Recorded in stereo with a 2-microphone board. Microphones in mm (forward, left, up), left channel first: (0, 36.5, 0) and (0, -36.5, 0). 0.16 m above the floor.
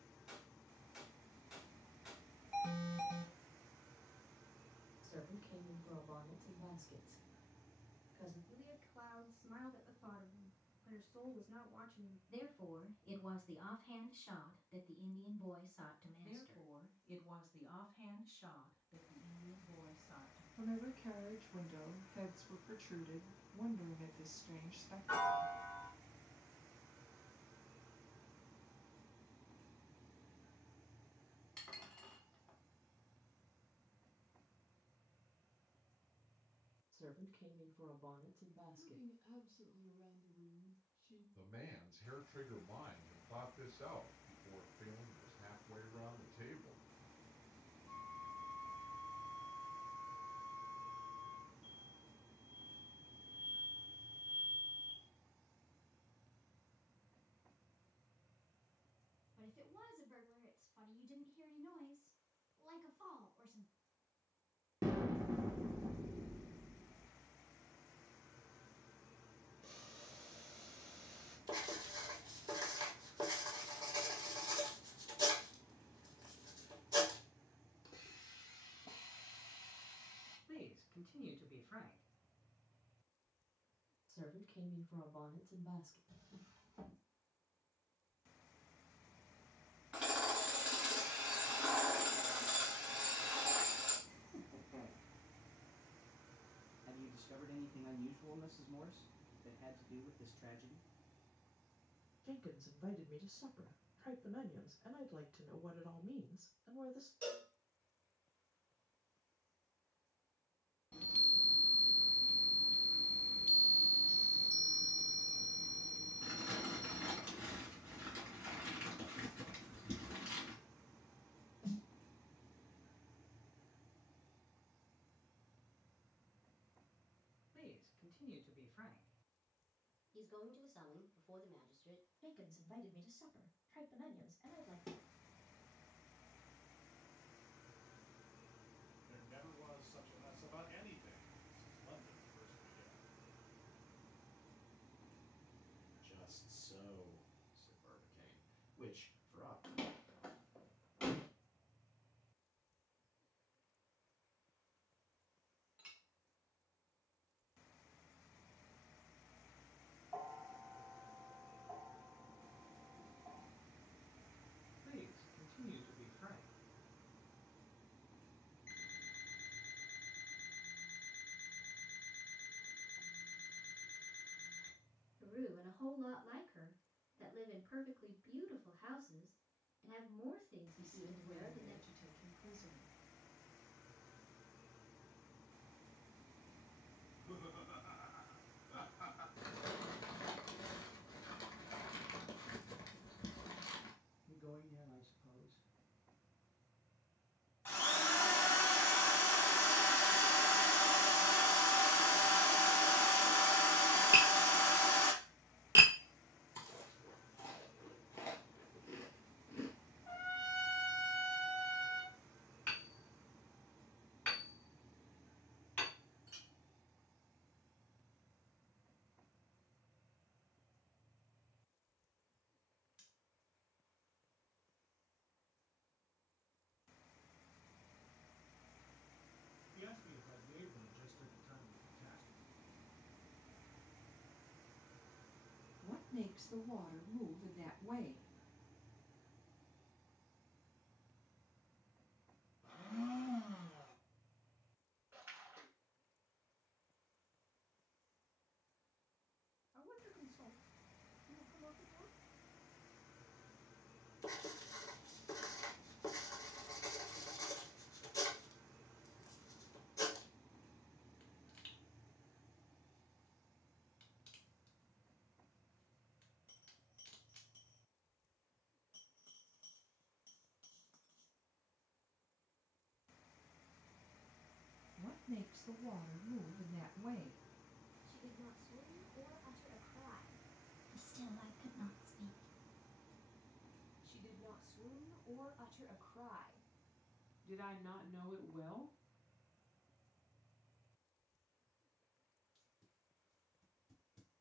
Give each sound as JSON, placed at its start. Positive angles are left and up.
{"t": 0.3, "sound": "a gunshot", "side_deg": -10, "distance_m": 1.1}
{"t": 2.5, "sound": "an alarm", "side_deg": -10, "distance_m": 0.9}
{"t": 5.0, "sound": "a woman speaking", "side_deg": -30, "distance_m": 1.7}
{"t": 8.5, "sound": "a woman speaking", "side_deg": -20, "distance_m": 1.6}
{"t": 12.3, "sound": "a woman speaking", "side_deg": 20, "distance_m": 1.7}
{"t": 16.2, "sound": "a woman speaking", "side_deg": 5, "distance_m": 1.2}
{"t": 20.6, "sound": "a woman speaking", "side_deg": 0, "distance_m": 1.2}
{"t": 25.1, "sound": "a piano", "side_deg": 35, "distance_m": 0.8}
{"t": 31.6, "sound": "dishes clattering", "side_deg": 10, "distance_m": 0.8}
{"t": 36.9, "sound": "a woman speaking", "side_deg": -25, "distance_m": 1.9}
{"t": 38.8, "sound": "a woman speaking", "side_deg": -25, "distance_m": 1.3}
{"t": 41.4, "sound": "a man speaking", "side_deg": -30, "distance_m": 1.7}
{"t": 47.9, "sound": "a flute", "side_deg": 15, "distance_m": 0.8}
{"t": 51.6, "sound": "an explosion", "side_deg": -5, "distance_m": 1.6}
{"t": 59.4, "sound": "a woman speaking", "side_deg": -10, "distance_m": 1.6}
{"t": 64.8, "sound": "an explosion", "side_deg": -50, "distance_m": 0.7}
{"t": 69.6, "sound": "boiling", "side_deg": 10, "distance_m": 0.9}
{"t": 71.5, "sound": "writing", "side_deg": -70, "distance_m": 1.0}
{"t": 77.8, "sound": "a hiss", "side_deg": 65, "distance_m": 0.6}
{"t": 80.5, "sound": "a man speaking", "side_deg": 20, "distance_m": 1.7}
{"t": 84.1, "sound": "a woman speaking", "side_deg": 30, "distance_m": 1.3}
{"t": 86.1, "sound": "a drawer", "side_deg": -55, "distance_m": 1.0}
{"t": 89.9, "sound": "hammering", "side_deg": -20, "distance_m": 1.1}
{"t": 94.1, "sound": "laughter", "side_deg": 15, "distance_m": 1.0}
{"t": 96.8, "sound": "a man speaking", "side_deg": -45, "distance_m": 1.5}
{"t": 102.2, "sound": "a woman speaking", "side_deg": -15, "distance_m": 1.5}
{"t": 107.2, "sound": "a cowbell", "side_deg": 25, "distance_m": 1.0}
{"t": 110.9, "sound": "a chime", "side_deg": 20, "distance_m": 0.5}
{"t": 116.2, "sound": "crumpling", "side_deg": -20, "distance_m": 1.9}
{"t": 121.6, "sound": "a snare drum", "side_deg": -40, "distance_m": 1.2}
{"t": 127.5, "sound": "a man speaking", "side_deg": 0, "distance_m": 1.6}
{"t": 130.1, "sound": "a woman speaking", "side_deg": 10, "distance_m": 1.1}
{"t": 132.2, "sound": "a woman speaking", "side_deg": 10, "distance_m": 1.1}
{"t": 134.9, "sound": "a thud", "side_deg": 5, "distance_m": 0.8}
{"t": 139.1, "sound": "a man speaking", "side_deg": 25, "distance_m": 1.0}
{"t": 146.0, "sound": "a man speaking", "side_deg": 20, "distance_m": 1.3}
{"t": 149.6, "sound": "a door slam", "side_deg": 10, "distance_m": 0.9}
{"t": 155.8, "sound": "a clink", "side_deg": -20, "distance_m": 0.6}
{"t": 160.1, "sound": "a bell", "side_deg": -15, "distance_m": 1.1}
{"t": 164.8, "sound": "a man speaking", "side_deg": 20, "distance_m": 1.8}
{"t": 168.7, "sound": "an alarm clock", "side_deg": 30, "distance_m": 1.1}
{"t": 175.2, "sound": "a woman speaking", "side_deg": -35, "distance_m": 1.9}
{"t": 180.8, "sound": "a woman speaking", "side_deg": 15, "distance_m": 1.1}
{"t": 187.0, "sound": "laughter", "side_deg": 25, "distance_m": 1.5}
{"t": 189.4, "sound": "crumpling", "side_deg": 65, "distance_m": 0.7}
{"t": 194.3, "sound": "a man speaking", "side_deg": 25, "distance_m": 1.9}
{"t": 197.7, "sound": "a drill", "side_deg": 30, "distance_m": 0.7}
{"t": 204.1, "sound": "tapping", "side_deg": -45, "distance_m": 0.9}
{"t": 206.6, "sound": "chewing", "side_deg": 40, "distance_m": 1.0}
{"t": 210.1, "sound": "a trumpet", "side_deg": 35, "distance_m": 0.7}
{"t": 212.7, "sound": "hammering", "side_deg": 20, "distance_m": 1.4}
{"t": 216.3, "sound": "a clink", "side_deg": -40, "distance_m": 1.6}
{"t": 223.0, "sound": "scissors", "side_deg": -15, "distance_m": 1.4}
{"t": 229.8, "sound": "a man speaking", "side_deg": -25, "distance_m": 2.0}
{"t": 235.8, "sound": "a woman speaking", "side_deg": -10, "distance_m": 1.7}
{"t": 242.6, "sound": "a blender", "side_deg": 10, "distance_m": 1.2}
{"t": 245.1, "sound": "a splash", "side_deg": -30, "distance_m": 0.6}
{"t": 249.7, "sound": "a man speaking", "side_deg": -30, "distance_m": 2.0}
{"t": 254.2, "sound": "writing", "side_deg": 50, "distance_m": 0.6}
{"t": 261.2, "sound": "a pop", "side_deg": 20, "distance_m": 1.2}
{"t": 266.5, "sound": "a dropped coin", "side_deg": -25, "distance_m": 0.9}
{"t": 275.0, "sound": "a woman speaking", "side_deg": -35, "distance_m": 1.7}
{"t": 278.0, "sound": "a woman speaking", "side_deg": -35, "distance_m": 1.4}
{"t": 280.9, "sound": "a woman speaking", "side_deg": -5, "distance_m": 1.6}
{"t": 284.0, "sound": "a woman speaking", "side_deg": -15, "distance_m": 1.2}
{"t": 287.4, "sound": "a woman speaking", "side_deg": -15, "distance_m": 1.5}
{"t": 292.6, "sound": "tape being pulled", "side_deg": 0, "distance_m": 1.4}